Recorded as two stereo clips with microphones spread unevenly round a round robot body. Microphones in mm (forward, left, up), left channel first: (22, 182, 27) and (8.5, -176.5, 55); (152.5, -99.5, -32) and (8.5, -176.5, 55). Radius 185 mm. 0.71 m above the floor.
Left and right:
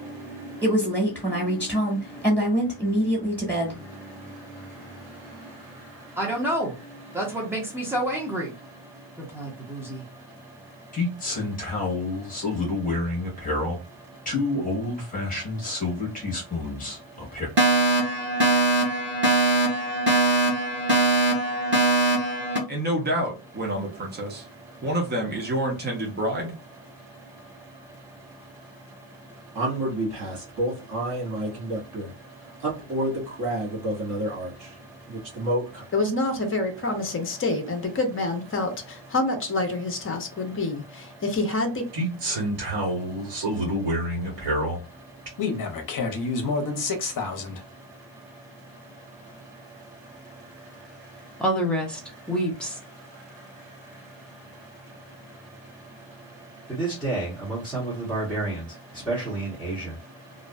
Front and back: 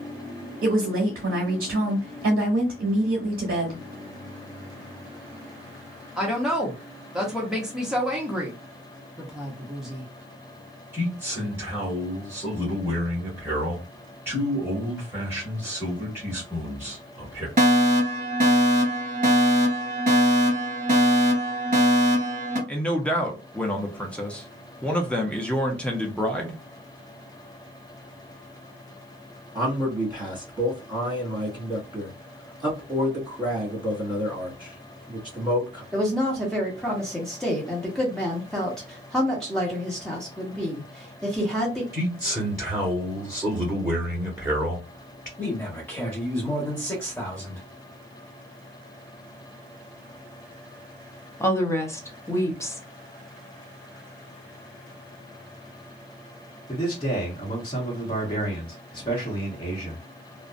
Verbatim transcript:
It was late when I reached home, and I went immediately to bed. I don't know. That's what makes me so angry, replied the Woozy. Sheets and towels, a little wearing apparel, two old-fashioned silver teaspoons, a pair. And no doubt, went on the princess, one of them is your intended bride. Onward we passed, both I and my conductor, up o'er the crag above another arch, which the moat... It was not a very promising state, and the good man felt how much lighter his task would be if he had the... Sheets and towels, a little wearing apparel. We never care to use more than six thousand. All the rest weeps. To this day, among some of the barbarians, especially in Asia,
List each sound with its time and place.
0.6 s a woman speaking: 165° left, 0.9 m
6.2 s a woman speaking: 5° right, 0.8 m
10.9 s a man speaking: 80° left, 1.0 m
17.6 s a fire alarm: 100° right, 1.6 m
22.7 s a man speaking: 30° right, 0.7 m
29.6 s a man speaking: 65° right, 1.5 m
35.9 s a woman speaking: 65° left, 0.6 m
41.9 s a man speaking: 70° right, 1.5 m
45.4 s a man speaking: 80° left, 0.7 m
51.4 s a woman speaking: 5° left, 0.7 m
56.7 s a man speaking: straight ahead, 1.2 m